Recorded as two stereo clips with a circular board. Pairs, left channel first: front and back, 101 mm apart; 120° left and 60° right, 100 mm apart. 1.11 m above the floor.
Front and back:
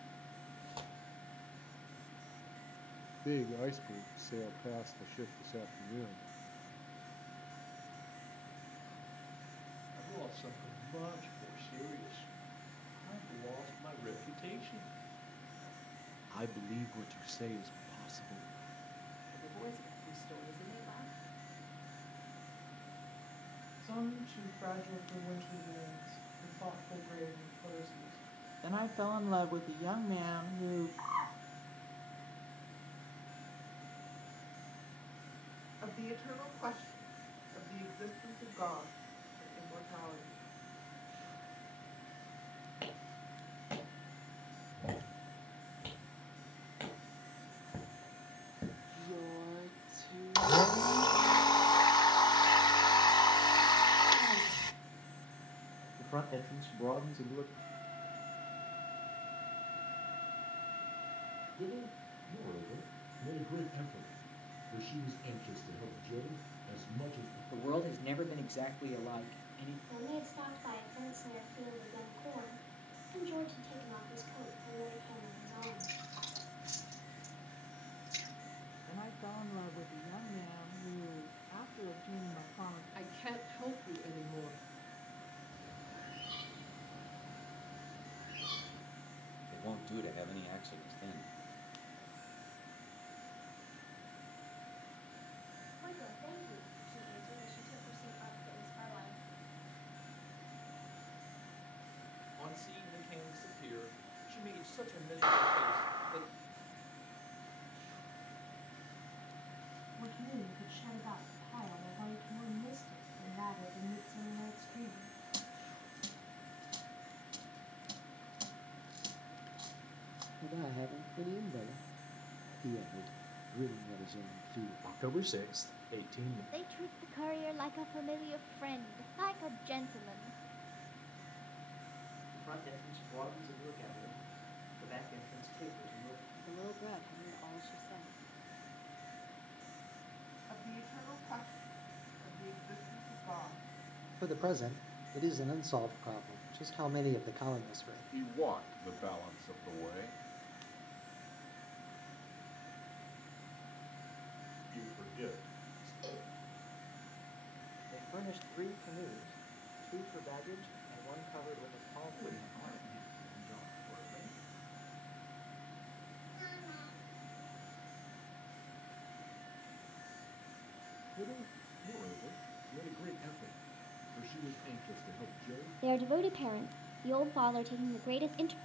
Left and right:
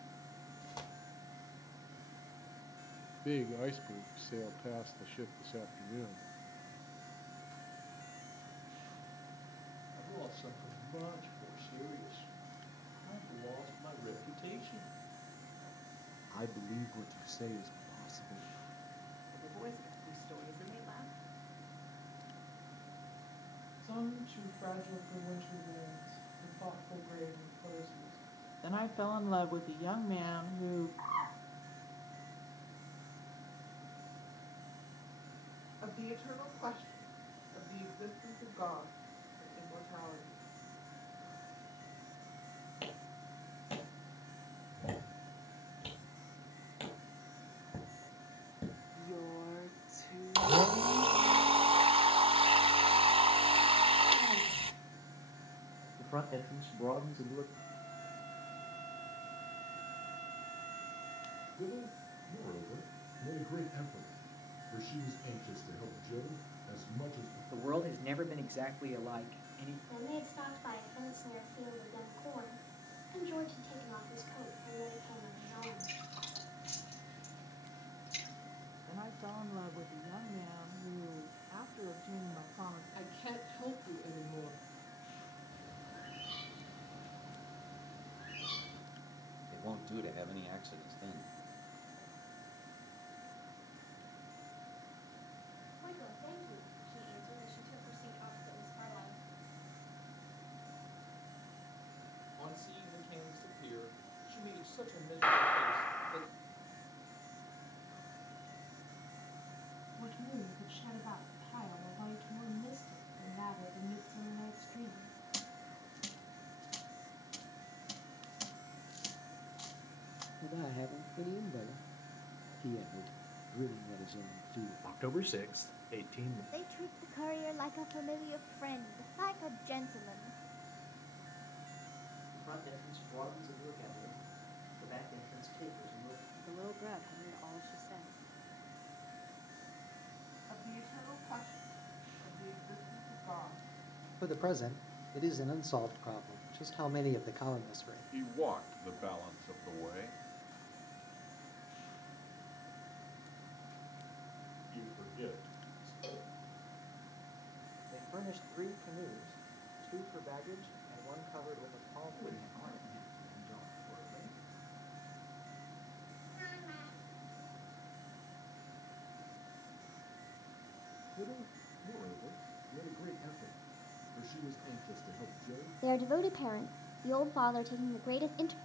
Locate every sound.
0.6 s tearing paper: 165° left, 1.5 m
3.2 s a man speaking: 50° left, 0.6 m
9.9 s a man speaking: 80° left, 3 m
16.3 s a man speaking: 85° left, 0.8 m
19.3 s a woman speaking: 40° left, 2.5 m
23.8 s a woman speaking: 95° left, 5 m
28.6 s a woman speaking: 150° left, 1.0 m
31.0 s a bird: 100° left, 3 m
35.8 s a woman speaking: 85° left, 5 m
42.8 s a clap: 110° left, 4 m
49.0 s a woman speaking: 165° left, 0.9 m
50.4 s a blender: 45° right, 0.6 m
56.0 s a man speaking: 60° left, 1.0 m
57.5 s a flute: 120° left, 5.5 m
61.6 s a man speaking: 165° left, 4.5 m
67.5 s a man speaking: 10° left, 1.4 m
69.9 s a woman speaking: 160° left, 4 m
75.6 s dripping: 120° left, 8 m
78.9 s a woman speaking: 15° right, 0.9 m
83.0 s a woman speaking: 95° left, 2.5 m
85.5 s a bird: 135° left, 5 m
89.5 s a man speaking: 20° right, 1.4 m
95.8 s a woman speaking: 100° left, 7 m
102.4 s a man speaking: 85° left, 2.5 m
105.2 s a gunshot: 170° right, 0.9 m
110.0 s a woman speaking: 110° left, 8 m
115.3 s a dropped coin: 150° right, 0.8 m
120.4 s a man speaking: 150° left, 0.6 m
124.8 s a man speaking: 175° left, 0.8 m
126.5 s a woman speaking: 125° left, 0.6 m
132.3 s a man speaking: 70° left, 3.5 m
136.4 s a woman speaking: 5° left, 1.1 m
140.5 s a woman speaking: 70° left, 7 m
144.2 s a man speaking: 155° left, 0.9 m
148.1 s a man speaking: 45° left, 1.8 m
154.7 s a man speaking: 95° left, 3.5 m
156.0 s a cowbell: 145° left, 1.9 m
157.9 s a man speaking: 10° right, 1.3 m
162.1 s a man speaking: 85° left, 4.5 m
166.3 s a child speaking: 50° left, 1.4 m
171.2 s a man speaking: 75° left, 1.1 m
175.8 s a woman speaking: 170° left, 0.5 m